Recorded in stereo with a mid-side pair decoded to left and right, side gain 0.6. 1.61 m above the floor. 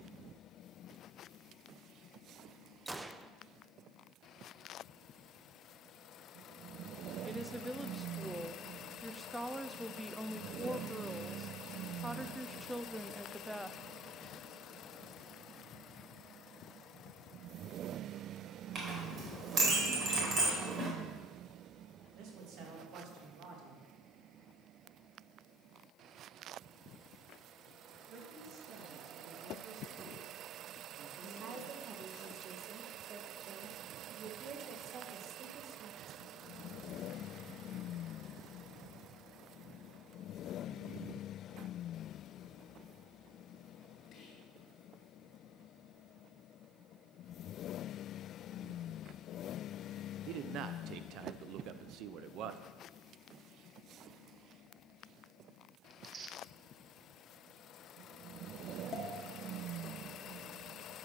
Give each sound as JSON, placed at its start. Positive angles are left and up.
{"t": 2.9, "sound": "a gunshot", "azimuth_deg": -10, "distance_m": 0.6}
{"t": 7.2, "sound": "a woman speaking", "azimuth_deg": -5, "distance_m": 0.6}
{"t": 18.8, "sound": "a clink", "azimuth_deg": -35, "distance_m": 3.5}
{"t": 22.1, "sound": "a man speaking", "azimuth_deg": -60, "distance_m": 3.0}
{"t": 28.1, "sound": "a woman speaking", "azimuth_deg": -55, "distance_m": 2.5}
{"t": 31.2, "sound": "a woman speaking", "azimuth_deg": -45, "distance_m": 1.9}
{"t": 44.1, "sound": "whispering", "azimuth_deg": 55, "distance_m": 4.0}
{"t": 50.3, "sound": "a man speaking", "azimuth_deg": -60, "distance_m": 0.5}
{"t": 55.9, "sound": "tearing paper", "azimuth_deg": -30, "distance_m": 0.9}
{"t": 58.9, "sound": "a pop", "azimuth_deg": 40, "distance_m": 2.5}